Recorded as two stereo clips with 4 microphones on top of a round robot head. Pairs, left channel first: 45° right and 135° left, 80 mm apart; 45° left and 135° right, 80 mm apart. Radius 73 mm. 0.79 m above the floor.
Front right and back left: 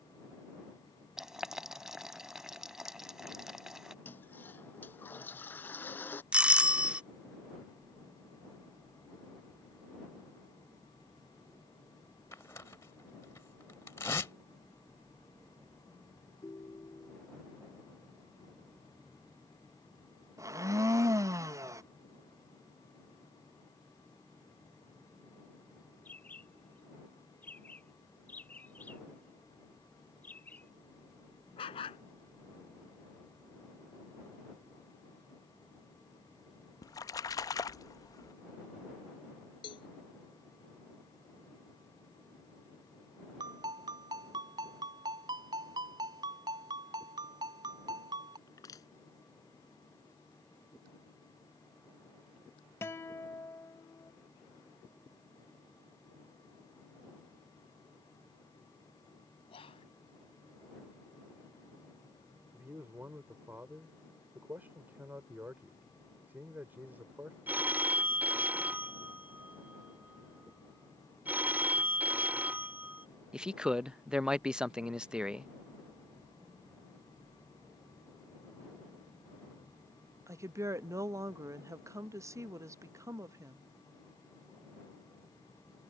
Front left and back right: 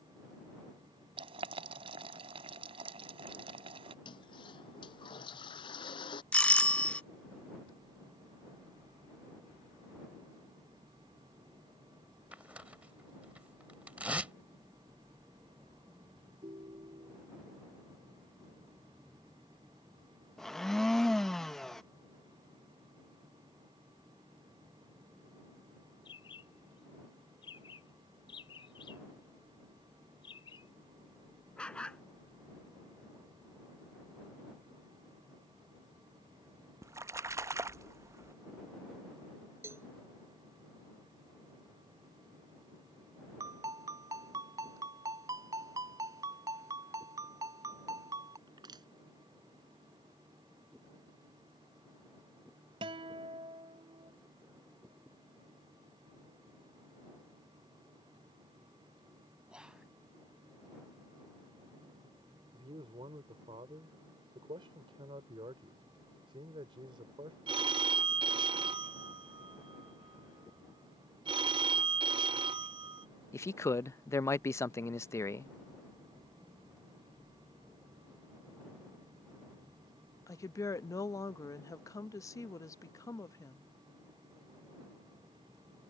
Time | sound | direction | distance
1.2 | boiling | 140° right | ?
4.0 | a toilet flushing | 20° left | ?
6.3 | a doorbell | 90° left | ?
12.3 | tearing paper | 75° right | ?
16.4 | a ringtone | 105° right | ?
20.4 | a blender | 130° left | ?
26.1 | a bird | 25° left | ?
31.6 | a dog barking | 35° right | ?
36.8 | a splash | 85° right | ?
39.6 | a cowbell | 75° right | ?
43.4 | a ringtone | 175° left | ?
48.5 | crushing | 95° right | ?
52.8 | a guitar | 110° right | ?
59.5 | whispering | 55° right | ?
62.5 | a man speaking | 155° right | ?
67.5 | a phone ringing | 155° right | ?
73.3 | a man speaking | 60° left | ?
80.3 | a woman speaking | 85° left | ?